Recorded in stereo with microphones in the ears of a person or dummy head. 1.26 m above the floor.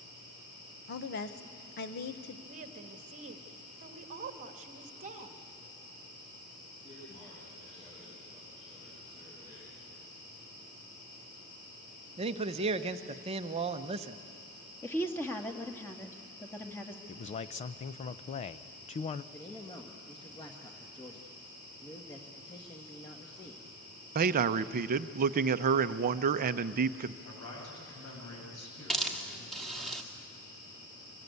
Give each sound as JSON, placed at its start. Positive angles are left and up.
{"t": 0.9, "sound": "a woman speaking", "side_deg": 45, "distance_m": 1.3}
{"t": 2.5, "sound": "a woman speaking", "side_deg": -40, "distance_m": 1.7}
{"t": 6.8, "sound": "a man speaking", "side_deg": 40, "distance_m": 8.0}
{"t": 12.2, "sound": "a man speaking", "side_deg": -30, "distance_m": 0.8}
{"t": 14.8, "sound": "a woman speaking", "side_deg": 15, "distance_m": 1.8}
{"t": 17.1, "sound": "a man speaking", "side_deg": 30, "distance_m": 0.5}
{"t": 19.3, "sound": "a man speaking", "side_deg": 25, "distance_m": 1.6}
{"t": 24.1, "sound": "a man speaking", "side_deg": -45, "distance_m": 0.6}
{"t": 27.2, "sound": "a man speaking", "side_deg": 70, "distance_m": 9.5}
{"t": 28.9, "sound": "a hiss", "side_deg": 5, "distance_m": 1.7}